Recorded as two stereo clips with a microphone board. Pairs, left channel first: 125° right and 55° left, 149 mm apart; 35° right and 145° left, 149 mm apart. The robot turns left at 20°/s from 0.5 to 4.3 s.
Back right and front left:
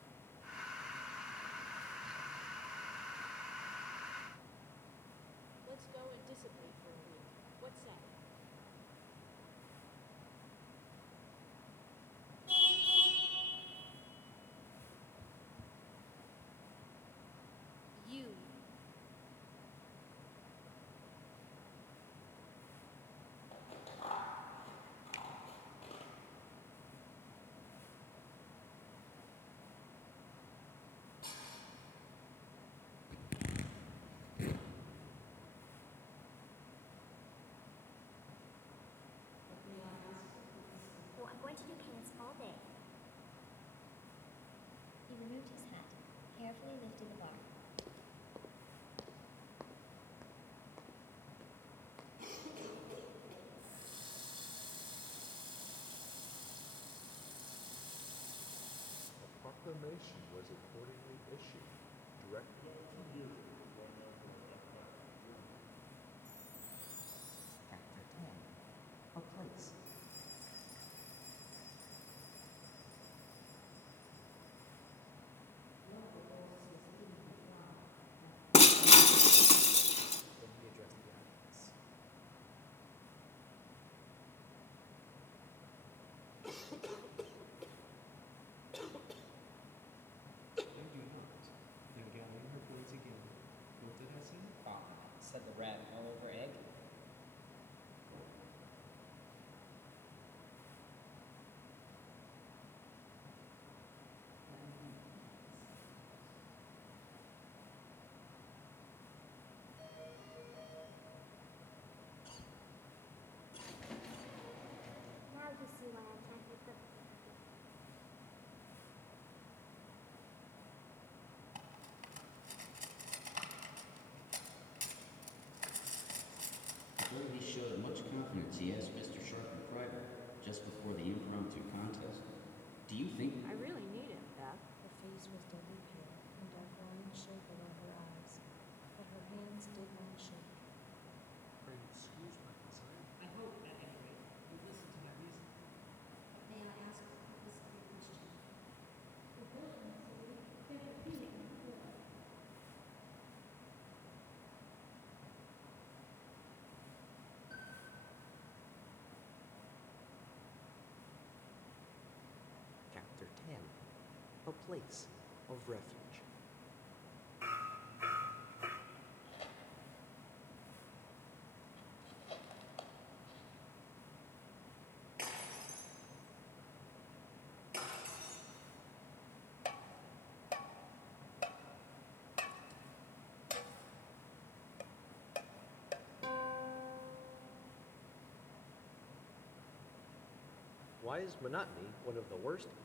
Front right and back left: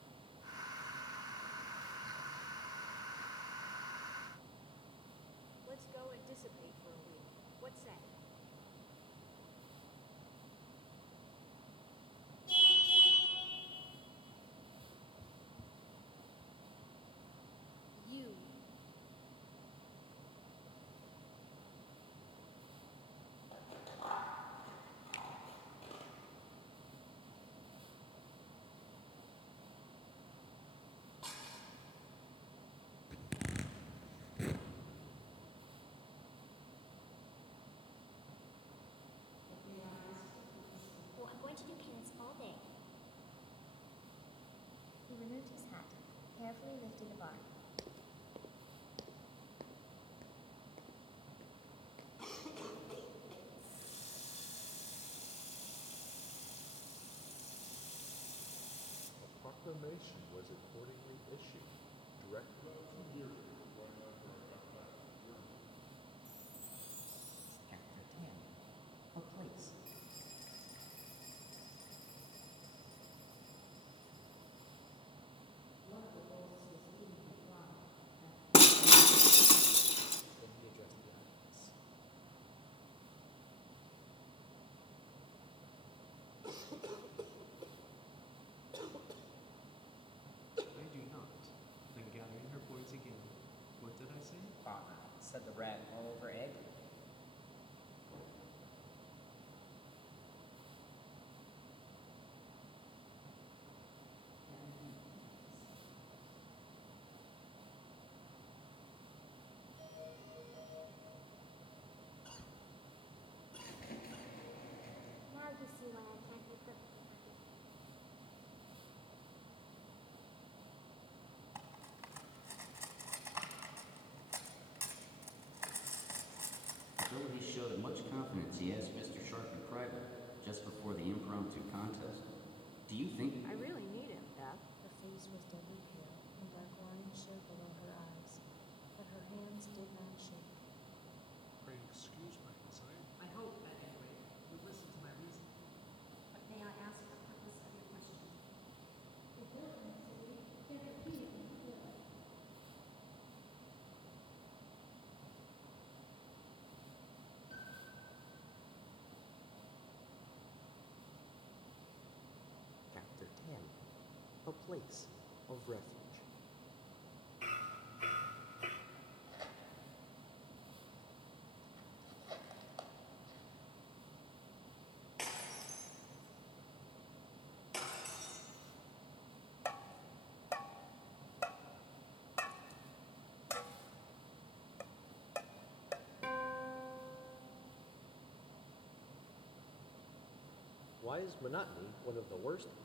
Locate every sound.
5.7 s a woman speaking: 85° left, 1.3 m
12.5 s a car horn: 20° right, 8.5 m
14.8 s footsteps: 100° left, 0.7 m; by 17.8 s straight ahead, 3 m
17.9 s a woman speaking: 30° right, 0.9 m
23.5 s scissors: 80° right, 3.5 m
25.1 s a finger snap: 5° left, 0.8 m
31.2 s dishes clattering: 120° right, 7.5 m
33.1 s a zipper: 125° right, 1.9 m
39.5 s a woman speaking: 50° right, 9.5 m
41.2 s a woman speaking: 55° right, 1.8 m
45.1 s a woman speaking: 100° right, 1.9 m
47.8 s footsteps: 90° left, 0.5 m; by 52.1 s 145° left, 2.5 m
52.2 s a cough: 50° left, 4.5 m
53.6 s a running tap: 5° left, 1.9 m
59.2 s a man speaking: 75° right, 1.0 m
62.5 s a man speaking: 85° right, 6.5 m
66.2 s a chime: 175° left, 1.7 m
67.7 s a man speaking: 170° left, 3 m
69.9 s keys jangling: 50° right, 6.5 m
75.8 s a woman speaking: 100° right, 6.5 m
78.5 s breaking glass: 80° right, 0.7 m
80.4 s a man speaking: 5° right, 1.7 m
86.4 s a cough: 145° left, 1.2 m
90.8 s a man speaking: 55° left, 3 m
94.7 s a man speaking: 35° left, 2.5 m
98.1 s knocking: 55° left, 9.5 m
104.5 s a man speaking: 80° left, 5.5 m
109.8 s a doorbell: 115° left, 7 m
112.2 s a cough: 110° right, 1.2 m
113.6 s a squeak: 40° right, 4 m
115.3 s a woman speaking: 110° left, 1.2 m
121.5 s cutlery clinking: 75° left, 1.7 m
127.0 s a man speaking: 140° right, 4 m
133.4 s a woman speaking: 5° left, 0.8 m
134.8 s a woman speaking: 85° right, 1.5 m
141.6 s a man speaking: 65° left, 1.3 m
143.2 s a man speaking: 35° left, 4 m
146.3 s a woman speaking: 70° left, 3 m
149.4 s a woman speaking: 15° left, 6 m
151.0 s whispering: 90° right, 2 m
157.5 s a piano: 5° right, 7.5 m
162.9 s a man speaking: 35° right, 1.0 m
167.4 s hammering: 125° left, 0.9 m
168.9 s tearing paper: 160° right, 2 m
175.2 s breaking glass: 55° left, 6.5 m
179.7 s tapping: 105° right, 0.9 m
186.2 s a guitar: 75° left, 1.6 m
191.0 s a man speaking: 45° right, 0.9 m